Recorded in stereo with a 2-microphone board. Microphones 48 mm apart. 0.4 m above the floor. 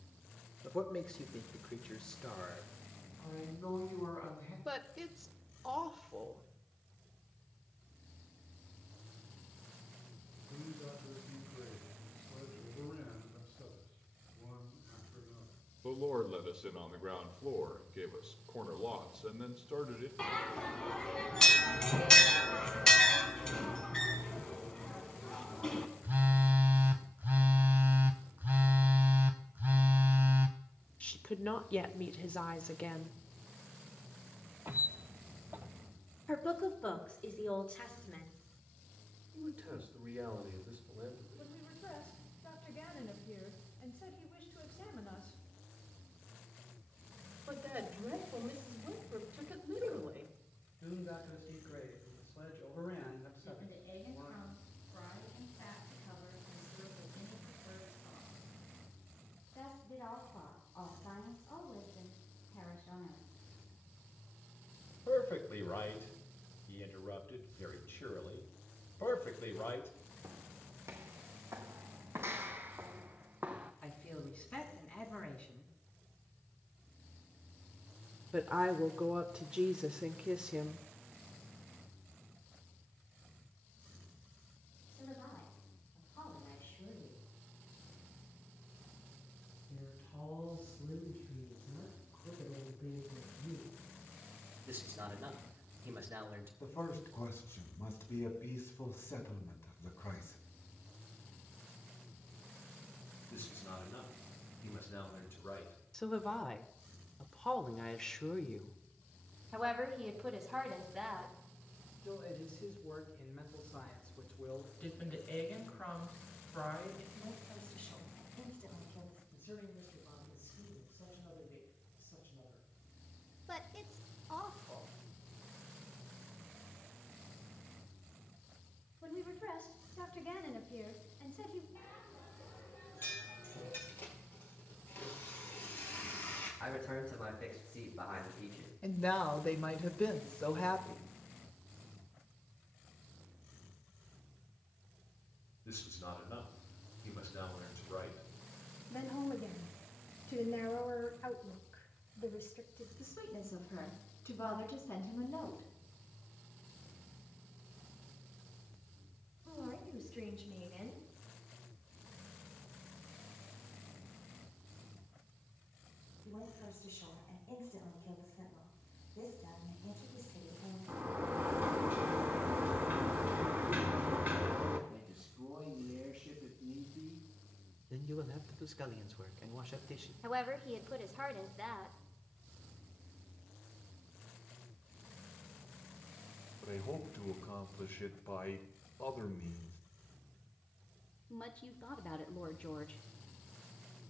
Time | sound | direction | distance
0.6 | a man speaking | 20° left (ahead or behind) | 1.0 m
3.2 | a man speaking | 70° left (ahead or behind) | 4 m
4.7 | a woman speaking | 5° right (ahead or behind) | 0.9 m
10.5 | a man speaking | 25° left (ahead or behind) | 8 m
15.8 | a man speaking | 15° right (ahead or behind) | 1.2 m
20.2 | a bell | 15° left (ahead or behind) | 1.2 m
26.0 | a phone buzzing | 45° right (ahead or behind) | 0.8 m
31.0 | a woman speaking | 25° left (ahead or behind) | 0.8 m
34.6 | a squeak | 45° right (ahead or behind) | 1.1 m
36.3 | a woman speaking | 25° left (ahead or behind) | 1.5 m
39.3 | a man speaking | 35° right (ahead or behind) | 2 m
41.4 | a woman speaking | 30° left (ahead or behind) | 1.6 m
47.5 | a woman speaking | 40° right (ahead or behind) | 2 m
50.8 | a man speaking | 60° left (ahead or behind) | 2 m
53.4 | a woman speaking | 75° left (ahead or behind) | 7.5 m
59.5 | a woman speaking | 65° left (ahead or behind) | 3 m
65.1 | a man speaking | 55° left (ahead or behind) | 2 m
70.2 | footsteps | 70° right (ahead or behind) | 1.5 m
73.8 | a man speaking | 25° left (ahead or behind) | 3.5 m
78.3 | a woman speaking | 20° right (ahead or behind) | 0.8 m
84.9 | a woman speaking | 55° left (ahead or behind) | 8 m
89.7 | a woman speaking | 40° left (ahead or behind) | 8 m
94.7 | a man speaking | 55° right (ahead or behind) | 1.7 m
96.6 | a man speaking | 65° left (ahead or behind) | 3 m
103.3 | a man speaking | 55° left (ahead or behind) | 3.5 m
105.9 | a woman speaking | 10° left (ahead or behind) | 1.0 m
109.5 | a woman speaking | 10° right (ahead or behind) | 3 m
112.0 | a man speaking | 25° left (ahead or behind) | 4 m
114.8 | a woman speaking | 30° left (ahead or behind) | 4.5 m
117.1 | a woman speaking | 30° left (ahead or behind) | 4 m
119.3 | a man speaking | 50° left (ahead or behind) | 8.5 m
123.5 | a woman speaking | 5° left (ahead or behind) | 1.0 m
129.0 | a woman speaking | 30° left (ahead or behind) | 3.5 m
131.8 | a bell | 55° left (ahead or behind) | 4.5 m
133.9 | tearing paper | 55° left (ahead or behind) | 3 m
136.6 | a man speaking | 25° left (ahead or behind) | 4 m
138.8 | a woman speaking | 25° left (ahead or behind) | 1.2 m
145.7 | a man speaking | 80° left | 4 m
148.9 | a woman speaking | 55° left (ahead or behind) | 2 m
153.0 | a woman speaking | 70° left (ahead or behind) | 3.5 m
159.4 | a woman speaking | 10° left (ahead or behind) | 6 m
166.2 | a woman speaking | 75° left (ahead or behind) | 6.5 m
170.9 | a sliding door | 40° right (ahead or behind) | 1.9 m
174.9 | a man speaking | 15° right (ahead or behind) | 3 m
177.9 | a man speaking | 5° right (ahead or behind) | 1.0 m
180.2 | a woman speaking | 10° right (ahead or behind) | 1.0 m
186.6 | a man speaking | 45° left (ahead or behind) | 1.4 m
191.3 | a woman speaking | 30° left (ahead or behind) | 0.8 m